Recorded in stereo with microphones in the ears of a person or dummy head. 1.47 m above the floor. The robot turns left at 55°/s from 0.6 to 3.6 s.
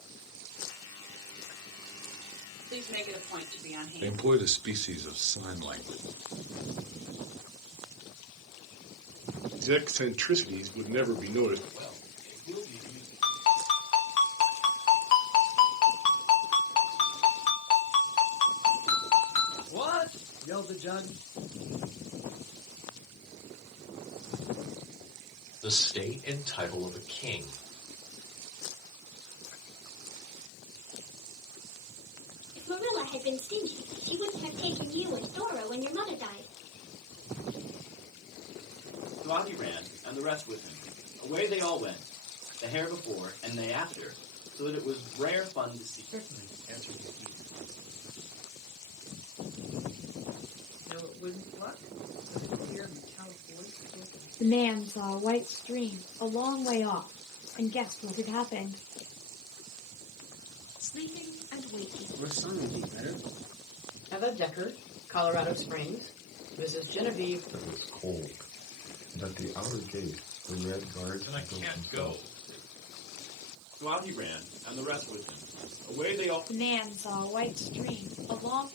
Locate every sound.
2.7 s a woman speaking: 80° right, 1.8 m; by 4.3 s 130° right, 1.8 m
4.0 s a man speaking: 70° right (ahead or behind), 0.6 m
9.6 s a man speaking: 75° right (ahead or behind), 0.7 m
11.7 s a man speaking: 65° left (ahead or behind), 1.7 m
13.2 s a ringtone: 30° left (ahead or behind), 0.8 m
19.7 s a man speaking: 65° left (ahead or behind), 0.6 m
25.6 s a man speaking: 15° left (ahead or behind), 1.7 m
32.5 s a woman speaking: 25° right (ahead or behind), 2 m
39.2 s a man speaking: 40° left (ahead or behind), 1.4 m
46.1 s a man speaking: 60° right (ahead or behind), 0.8 m
50.9 s a woman speaking: 50° left (ahead or behind), 1.2 m
54.4 s a woman speaking: 40° left (ahead or behind), 0.7 m
60.8 s a woman speaking: 70° left (ahead or behind), 0.7 m
62.2 s a man speaking: 60° right (ahead or behind), 0.5 m
64.1 s a woman speaking: 50° left (ahead or behind), 1.5 m
67.5 s a man speaking: 10° left (ahead or behind), 1.2 m
71.2 s a man speaking: 75° left (ahead or behind), 1.2 m
73.8 s a man speaking: 30° right (ahead or behind), 1.8 m
76.5 s a woman speaking: 65° left (ahead or behind), 1.0 m